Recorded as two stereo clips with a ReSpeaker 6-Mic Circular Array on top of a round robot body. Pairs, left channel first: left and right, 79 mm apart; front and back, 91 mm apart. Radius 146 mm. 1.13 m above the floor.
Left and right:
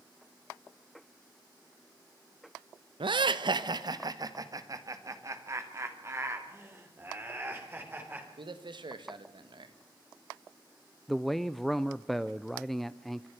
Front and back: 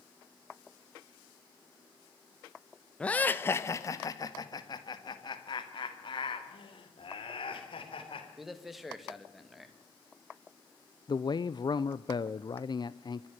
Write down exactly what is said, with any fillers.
Do the Fisher, shouted Van Dern. The wave roamer bowed, riding at anchor.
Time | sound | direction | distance
3.0 | laughter | 80° right | 1.0 m
8.4 | a man speaking | 90° right | 2.5 m
11.1 | a man speaking | straight ahead | 0.8 m